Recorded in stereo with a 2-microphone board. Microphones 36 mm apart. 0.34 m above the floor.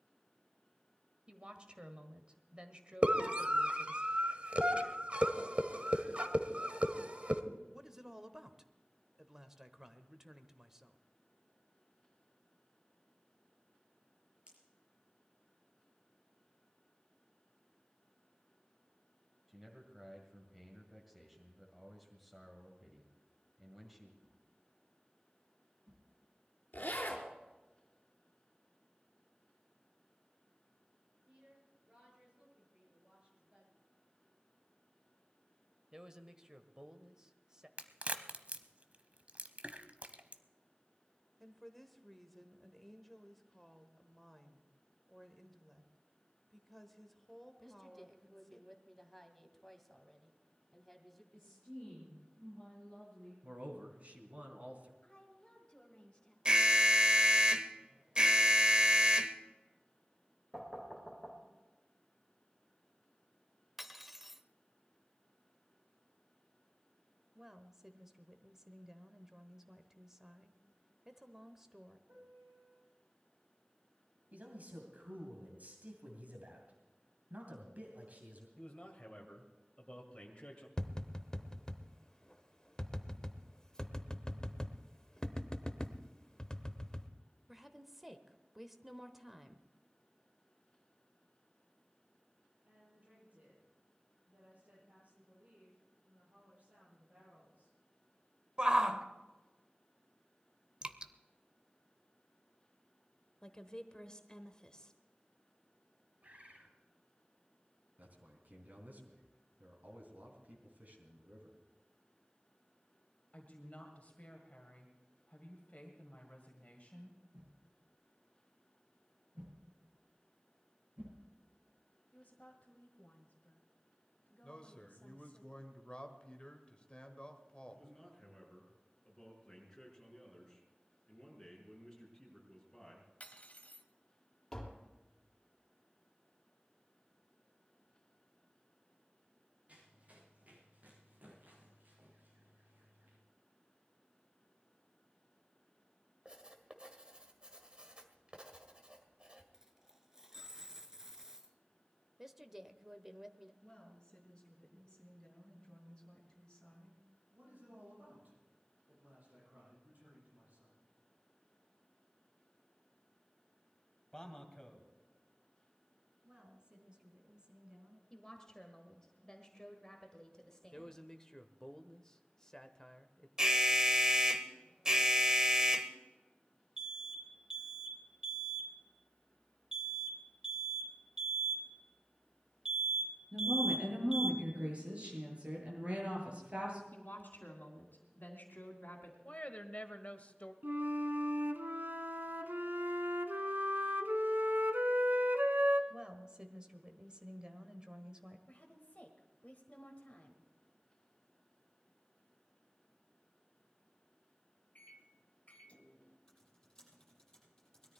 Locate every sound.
1.3 s a woman speaking: 30° right (ahead or behind), 1.5 m
3.0 s a scream: 40° right (ahead or behind), 1.3 m
7.7 s a man speaking: 15° right (ahead or behind), 0.8 m
14.5 s a pop: 30° right (ahead or behind), 6 m
19.5 s a man speaking: centre (ahead or behind), 1.9 m
24.2 s a whoosh: 55° right (ahead or behind), 6 m
26.7 s a zipper: 60° left (ahead or behind), 2.5 m
31.3 s a woman speaking: 30° right (ahead or behind), 7.5 m
35.9 s a man speaking: 20° right (ahead or behind), 1.0 m
37.8 s a crack: 45° right (ahead or behind), 0.9 m
41.4 s a woman speaking: 5° left (ahead or behind), 1.3 m
47.6 s a woman speaking: 5° left (ahead or behind), 2 m
51.3 s a woman speaking: 10° right (ahead or behind), 7 m
53.4 s a man speaking: 50° right (ahead or behind), 3 m
55.0 s a woman speaking: 30° left (ahead or behind), 2 m
56.5 s an alarm: 30° right (ahead or behind), 0.8 m
60.5 s knocking: 15° right (ahead or behind), 3 m
63.8 s cutlery clinking: 5° right (ahead or behind), 0.5 m
67.3 s a woman speaking: 10° right (ahead or behind), 0.9 m
72.1 s a piano: 85° right, 8.5 m
74.3 s a man speaking: 50° right (ahead or behind), 2.5 m
78.6 s a man speaking: 35° left (ahead or behind), 1.9 m
80.8 s tapping: 20° left (ahead or behind), 0.8 m
87.5 s a woman speaking: 5° right (ahead or behind), 0.8 m
92.7 s a woman speaking: 45° right (ahead or behind), 8.5 m
98.6 s a shout: 25° right (ahead or behind), 1.1 m
100.8 s dripping: 30° right (ahead or behind), 0.6 m
103.4 s a woman speaking: 25° left (ahead or behind), 1.1 m
106.2 s a bird: 45° right (ahead or behind), 2 m
108.0 s a man speaking: 60° right (ahead or behind), 3.5 m
113.3 s a woman speaking: 40° left (ahead or behind), 2 m
117.3 s a whoosh: 55° right (ahead or behind), 6.5 m
122.1 s a woman speaking: 50° left (ahead or behind), 1.6 m
124.4 s a man speaking: 30° left (ahead or behind), 1.5 m
127.7 s a man speaking: 10° left (ahead or behind), 5.5 m
133.2 s cutlery clinking: 45° left (ahead or behind), 1.0 m
134.5 s tapping: 10° left (ahead or behind), 3 m
139.7 s running footsteps: 40° right (ahead or behind), 8.5 m; by 143.2 s 70° right (ahead or behind), 8.5 m
146.2 s writing: 30° right (ahead or behind), 1.7 m
149.5 s a dropped coin: 15° right (ahead or behind), 1.3 m
152.2 s a woman speaking: 10° right (ahead or behind), 0.8 m
153.6 s a woman speaking: 20° left (ahead or behind), 4.5 m
157.3 s a man speaking: 55° right (ahead or behind), 10 m
164.1 s a man speaking: 15° left (ahead or behind), 2.5 m
166.2 s a woman speaking: 30° right (ahead or behind), 4 m
168.1 s a woman speaking: 20° left (ahead or behind), 1.5 m
170.7 s a man speaking: 20° left (ahead or behind), 0.8 m
173.4 s an alarm: 20° right (ahead or behind), 1.1 m
176.8 s an alarm: 20° right (ahead or behind), 1.1 m
183.3 s a woman speaking: 40° right (ahead or behind), 7.5 m
186.9 s a woman speaking: 60° left (ahead or behind), 2.5 m
189.2 s a woman speaking: 45° left (ahead or behind), 1.1 m
190.6 s a flute: 80° right, 1.0 m
195.9 s a woman speaking: 25° right (ahead or behind), 1.5 m
198.5 s a woman speaking: 40° left (ahead or behind), 1.4 m
204.8 s a microwave: 45° left (ahead or behind), 1.1 m
206.3 s typing on a keyboard: 15° left (ahead or behind), 8.5 m